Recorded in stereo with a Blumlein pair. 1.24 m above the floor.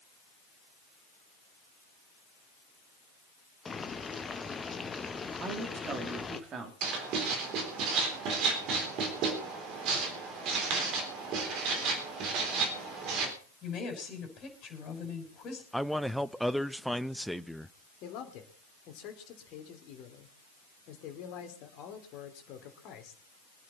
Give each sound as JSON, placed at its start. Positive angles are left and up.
{"t": 3.6, "sound": "boiling", "azimuth_deg": 15, "distance_m": 1.2}
{"t": 5.4, "sound": "a woman speaking", "azimuth_deg": -30, "distance_m": 3.0}
{"t": 6.8, "sound": "writing", "azimuth_deg": -35, "distance_m": 4.0}
{"t": 13.6, "sound": "a woman speaking", "azimuth_deg": 30, "distance_m": 6.0}
{"t": 15.7, "sound": "a man speaking", "azimuth_deg": 0, "distance_m": 0.5}
{"t": 18.0, "sound": "a man speaking", "azimuth_deg": 40, "distance_m": 3.0}